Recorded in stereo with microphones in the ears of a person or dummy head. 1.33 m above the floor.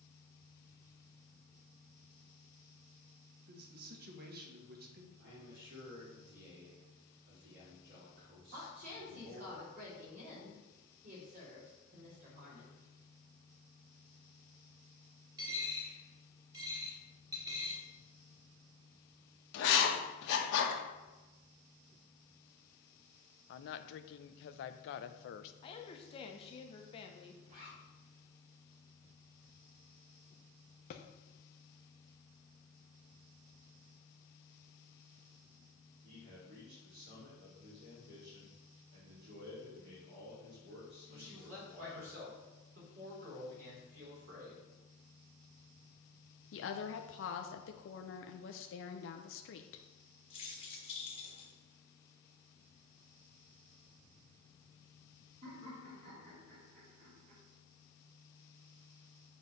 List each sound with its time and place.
3.5 s a man speaking: 55° right (ahead or behind), 1.7 m
5.2 s a man speaking: 60° right (ahead or behind), 3.5 m
8.5 s a woman speaking: 45° right (ahead or behind), 3 m
15.4 s a dropped coin: 15° right (ahead or behind), 2.5 m
19.5 s writing: 65° left (ahead or behind), 1.5 m
23.5 s a woman speaking: 65° left (ahead or behind), 0.7 m
25.6 s a woman speaking: 35° left (ahead or behind), 0.9 m
27.5 s a zipper: 35° right (ahead or behind), 2.5 m
30.9 s a thud: 40° left (ahead or behind), 0.7 m
36.0 s a man speaking: 45° right (ahead or behind), 4 m
41.1 s a man speaking: 45° right (ahead or behind), 4 m
46.5 s a woman speaking: 65° left (ahead or behind), 0.6 m
50.3 s keys jangling: 35° left (ahead or behind), 1.3 m
55.4 s laughter: 35° right (ahead or behind), 3 m